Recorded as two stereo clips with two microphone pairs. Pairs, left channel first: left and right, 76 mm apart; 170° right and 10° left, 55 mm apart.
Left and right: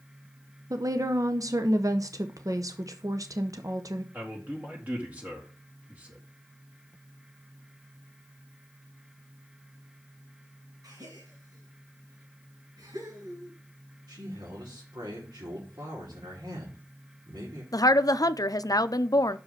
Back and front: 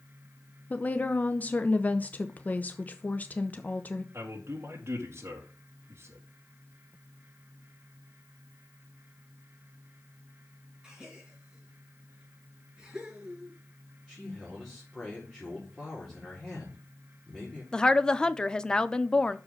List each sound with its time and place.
0.7 s a woman speaking: 115° right, 0.6 m
4.1 s a man speaking: 25° right, 1.8 m
10.8 s a gasp: 65° right, 4.5 m
14.1 s a man speaking: 85° right, 4 m
17.7 s a woman speaking: 120° left, 0.5 m